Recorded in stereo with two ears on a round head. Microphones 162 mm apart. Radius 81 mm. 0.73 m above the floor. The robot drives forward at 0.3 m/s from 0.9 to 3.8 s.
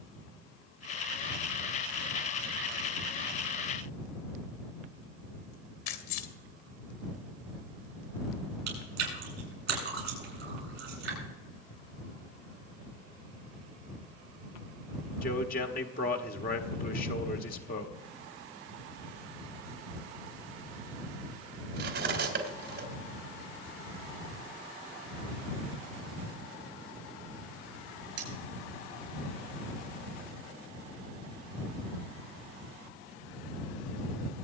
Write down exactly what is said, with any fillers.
Joe gently brought his rifle to his shoulder as he spoke.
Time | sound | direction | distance
5.9 | keys jangling | 85° left | 2 m
8.7 | chewing | 60° right (ahead or behind) | 8 m
15.2 | a man speaking | 50° left (ahead or behind) | 1.7 m
21.8 | cutlery clinking | 60° right (ahead or behind) | 3 m
28.2 | cutlery clinking | 65° right (ahead or behind) | 8.5 m